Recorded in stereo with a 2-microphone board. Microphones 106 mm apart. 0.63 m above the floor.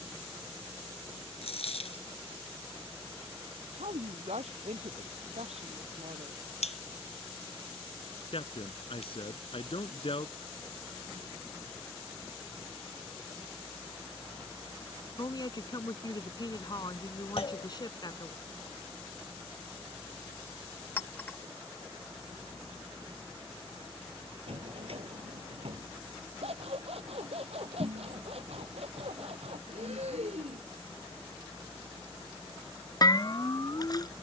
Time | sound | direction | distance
1.4 | a dropped coin | 70° left (ahead or behind) | ?
3.8 | a woman speaking | 85° right | ?
6.6 | a pop | 85° left | ?
8.3 | a man speaking | 60° left (ahead or behind) | ?
15.2 | a woman speaking | 40° left (ahead or behind) | ?
17.4 | a clunk | 55° left (ahead or behind) | ?
21.0 | a clink | 20° left (ahead or behind) | ?
24.5 | a drawer | 65° right (ahead or behind) | ?
26.4 | scissors | 70° right (ahead or behind) | ?
29.7 | breathing | 80° right | ?
33.0 | a bell | 40° left (ahead or behind) | ?